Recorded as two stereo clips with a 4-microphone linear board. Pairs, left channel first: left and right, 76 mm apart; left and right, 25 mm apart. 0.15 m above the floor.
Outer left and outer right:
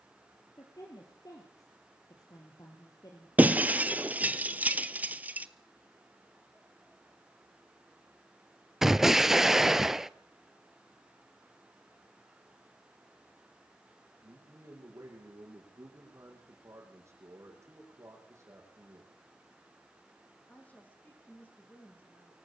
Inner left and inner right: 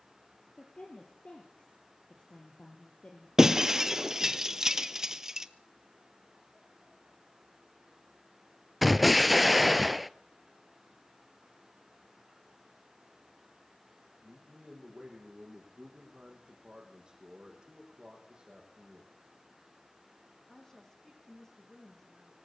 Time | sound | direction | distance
0.6 | a woman speaking | 50° left (ahead or behind) | 3.5 m
3.4 | breaking glass | 20° right (ahead or behind) | 0.9 m
8.8 | an explosion | 5° right (ahead or behind) | 0.6 m
14.2 | a man speaking | 35° right (ahead or behind) | 7 m
20.5 | a woman speaking | 20° left (ahead or behind) | 7.5 m